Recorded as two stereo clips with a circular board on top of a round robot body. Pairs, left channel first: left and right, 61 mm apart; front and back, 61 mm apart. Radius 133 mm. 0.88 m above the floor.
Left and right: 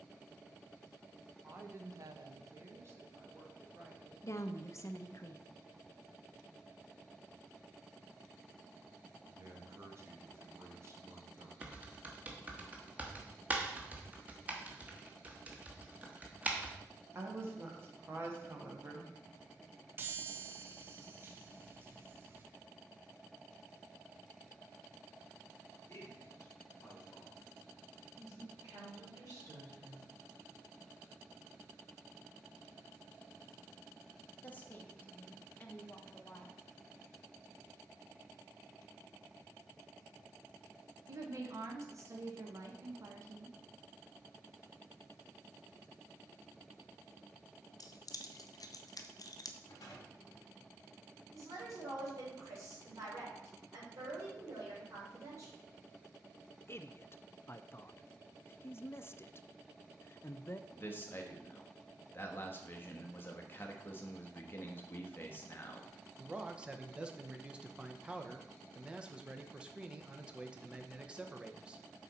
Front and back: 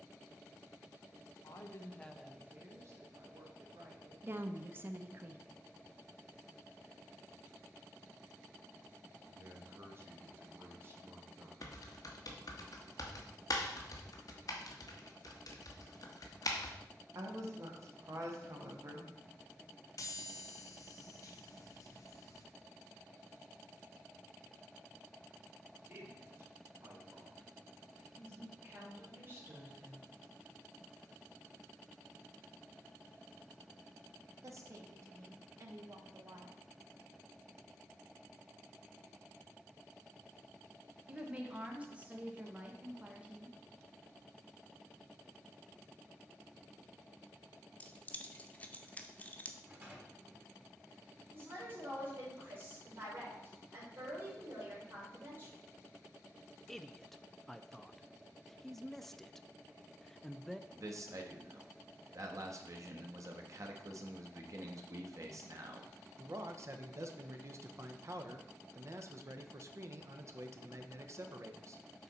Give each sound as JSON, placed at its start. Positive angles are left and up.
{"t": 1.4, "sound": "a woman speaking", "azimuth_deg": -30, "distance_m": 1.3}
{"t": 4.2, "sound": "a woman speaking", "azimuth_deg": 130, "distance_m": 0.7}
{"t": 9.3, "sound": "a man speaking", "azimuth_deg": -135, "distance_m": 1.7}
{"t": 11.6, "sound": "typing on a keyboard", "azimuth_deg": -25, "distance_m": 1.0}
{"t": 17.1, "sound": "a woman speaking", "azimuth_deg": -145, "distance_m": 1.3}
{"t": 20.0, "sound": "a chime", "azimuth_deg": -35, "distance_m": 0.5}
{"t": 25.9, "sound": "a man speaking", "azimuth_deg": 135, "distance_m": 1.7}
{"t": 28.6, "sound": "a woman speaking", "azimuth_deg": -125, "distance_m": 3.5}
{"t": 34.4, "sound": "a woman speaking", "azimuth_deg": 150, "distance_m": 1.4}
{"t": 41.1, "sound": "a woman speaking", "azimuth_deg": -115, "distance_m": 1.1}
{"t": 47.8, "sound": "keys jangling", "azimuth_deg": 65, "distance_m": 0.6}
{"t": 49.6, "sound": "a rattle", "azimuth_deg": 120, "distance_m": 1.2}
{"t": 51.3, "sound": "a woman speaking", "azimuth_deg": -125, "distance_m": 3.0}
{"t": 56.7, "sound": "a man speaking", "azimuth_deg": 85, "distance_m": 0.6}
{"t": 60.7, "sound": "a man speaking", "azimuth_deg": 145, "distance_m": 1.1}
{"t": 66.2, "sound": "a man speaking", "azimuth_deg": -160, "distance_m": 1.0}